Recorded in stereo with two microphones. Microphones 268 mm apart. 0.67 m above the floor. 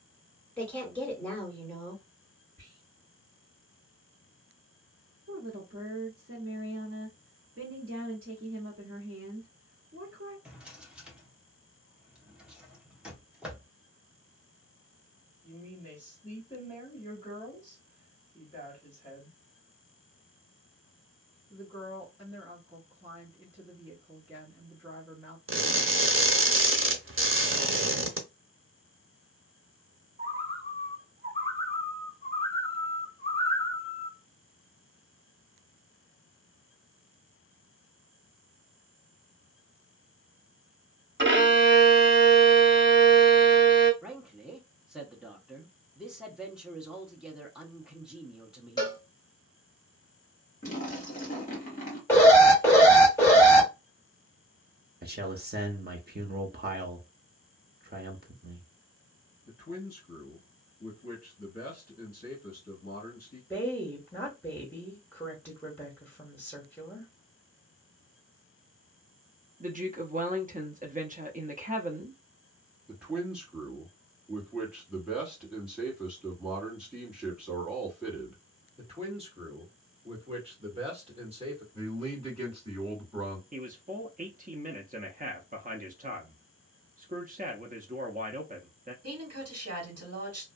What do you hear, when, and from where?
0.6 s a woman speaking: 5° left (ahead or behind), 1.6 m
2.6 s whispering: 30° right (ahead or behind), 1.7 m
5.3 s a woman speaking: 50° right (ahead or behind), 0.8 m
10.4 s a drawer: 5° right (ahead or behind), 0.7 m
15.4 s a woman speaking: 25° left (ahead or behind), 1.4 m
21.5 s a woman speaking: 5° right (ahead or behind), 1.2 m
25.5 s crushing: 50° right (ahead or behind), 0.6 m
30.2 s a bird: 35° right (ahead or behind), 1.2 m
41.2 s a violin: 45° right (ahead or behind), 0.6 m
44.0 s a man speaking: 5° right (ahead or behind), 0.8 m
48.8 s a cowbell: 15° left (ahead or behind), 0.9 m
50.6 s a splash: 30° left (ahead or behind), 1.6 m
52.1 s an alarm: 10° left (ahead or behind), 2.0 m
55.0 s a man speaking: 35° right (ahead or behind), 0.6 m
59.5 s a man speaking: 35° left (ahead or behind), 1.1 m
63.5 s a woman speaking: 5° left (ahead or behind), 0.9 m
69.6 s a woman speaking: 30° right (ahead or behind), 0.6 m
72.9 s a man speaking: 5° right (ahead or behind), 1.5 m
78.8 s a man speaking: 20° right (ahead or behind), 1.4 m
81.7 s a man speaking: 20° right (ahead or behind), 1.7 m
83.5 s a man speaking: 30° right (ahead or behind), 0.6 m
89.0 s a woman speaking: 65° right (ahead or behind), 1.4 m